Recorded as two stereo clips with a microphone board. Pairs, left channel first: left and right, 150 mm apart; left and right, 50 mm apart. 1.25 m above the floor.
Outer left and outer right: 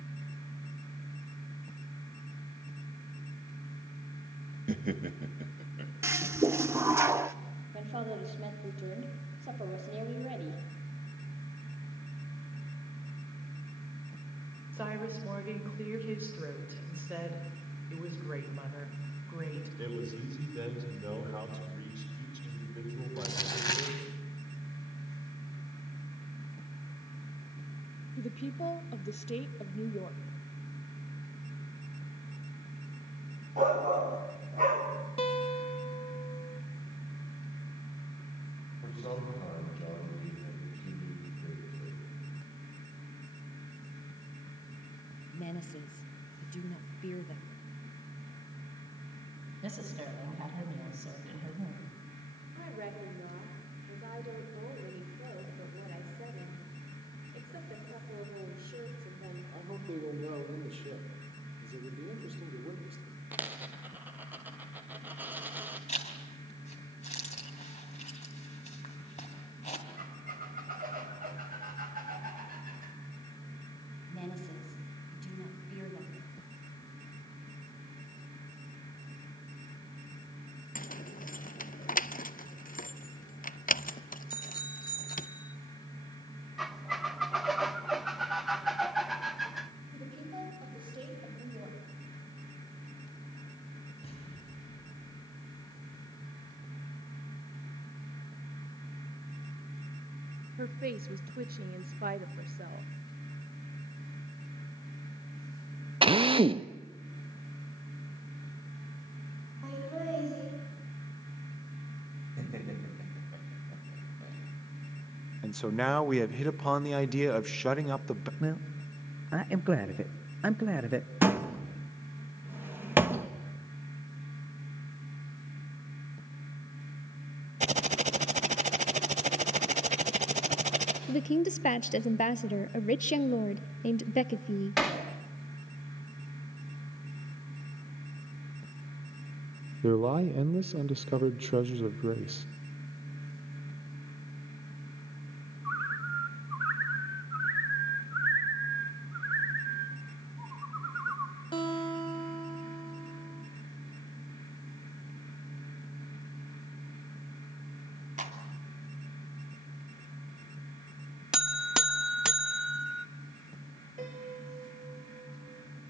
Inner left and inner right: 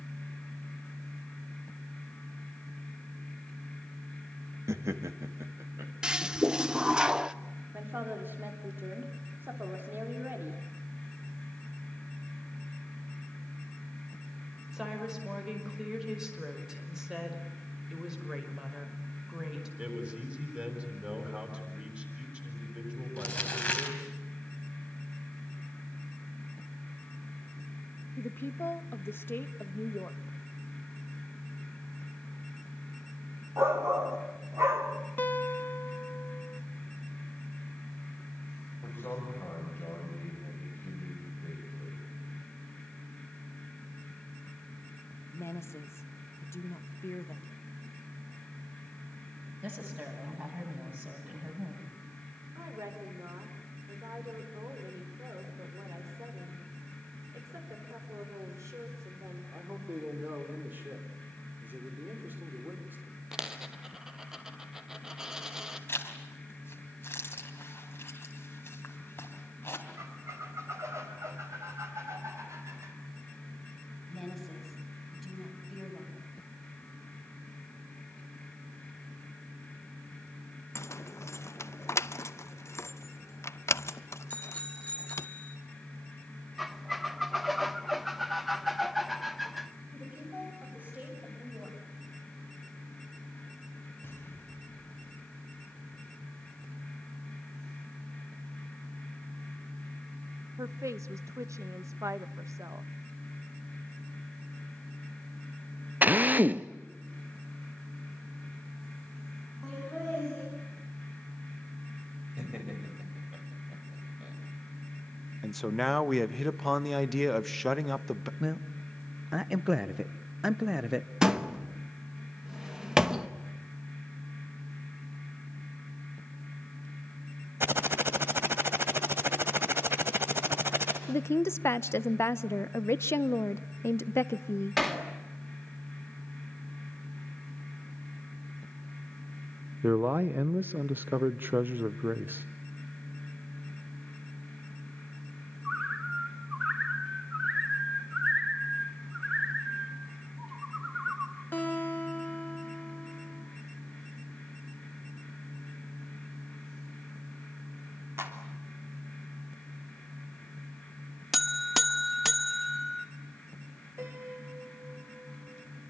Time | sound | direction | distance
4.7 | laughter | 65° right (ahead or behind) | 2.0 m
6.0 | a toilet flushing | 15° right (ahead or behind) | 0.6 m
7.7 | a woman speaking | 45° right (ahead or behind) | 3.5 m
14.7 | a woman speaking | 15° right (ahead or behind) | 5.5 m
19.8 | a man speaking | 30° right (ahead or behind) | 8.5 m
23.2 | crumpling | 25° left (ahead or behind) | 4 m
28.2 | a woman speaking | 45° left (ahead or behind) | 1.3 m
33.6 | a shout | 60° right (ahead or behind) | 3.5 m
35.2 | a guitar | 40° left (ahead or behind) | 1.4 m
38.8 | a man speaking | 40° left (ahead or behind) | 6.5 m
45.3 | a woman speaking | 60° left (ahead or behind) | 1.4 m
49.6 | a woman speaking | 45° right (ahead or behind) | 9.5 m
52.5 | a woman speaking | 80° right | 5.5 m
59.5 | a man speaking | 40° right (ahead or behind) | 5 m
63.3 | a dropped coin | 10° right (ahead or behind) | 2 m
65.9 | a zipper | 50° left (ahead or behind) | 3.5 m
70.0 | a squeak | 70° right (ahead or behind) | 4 m
74.1 | a woman speaking | centre (ahead or behind) | 7 m
80.8 | keys jangling | 65° left (ahead or behind) | 0.7 m
84.3 | a bicycle bell | 25° left (ahead or behind) | 2.5 m
86.6 | a squeak | centre (ahead or behind) | 0.9 m
89.9 | a woman speaking | 35° right (ahead or behind) | 9 m
94.0 | an explosion | 40° left (ahead or behind) | 4 m
100.6 | a woman speaking | 85° right | 1.1 m
106.0 | a drill | 35° right (ahead or behind) | 0.7 m
109.6 | laughter | centre (ahead or behind) | 9.5 m
112.4 | laughter | 20° right (ahead or behind) | 8 m
115.4 | a man speaking | 5° left (ahead or behind) | 0.9 m
118.4 | a man speaking | 10° right (ahead or behind) | 0.7 m
121.2 | a door slam | 15° right (ahead or behind) | 1.0 m
127.6 | typing on a keyboard | 50° right (ahead or behind) | 1.5 m
131.1 | a woman speaking | 55° left (ahead or behind) | 0.8 m
134.8 | hammering | centre (ahead or behind) | 3 m
139.8 | a man speaking | 40° right (ahead or behind) | 0.5 m
145.7 | a bird | 15° right (ahead or behind) | 3 m
151.5 | a guitar | 35° left (ahead or behind) | 3.5 m
158.2 | a clap | 55° right (ahead or behind) | 3 m
161.3 | a buzzer | 5° right (ahead or behind) | 1.1 m
164.0 | a piano | 55° right (ahead or behind) | 4.5 m